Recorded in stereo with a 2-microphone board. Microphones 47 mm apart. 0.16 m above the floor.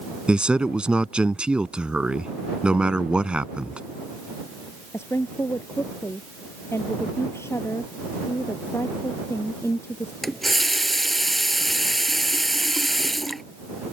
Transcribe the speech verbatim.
They said it was not genteel to hurry, no matter what happened. I sprang forward quickly, and with a deep shudder threw the frightful thing into the street.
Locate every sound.
0.3 s a man speaking: 20° right (ahead or behind)
4.9 s a woman speaking: 70° left (ahead or behind)
10.2 s a running tap: 5° left (ahead or behind)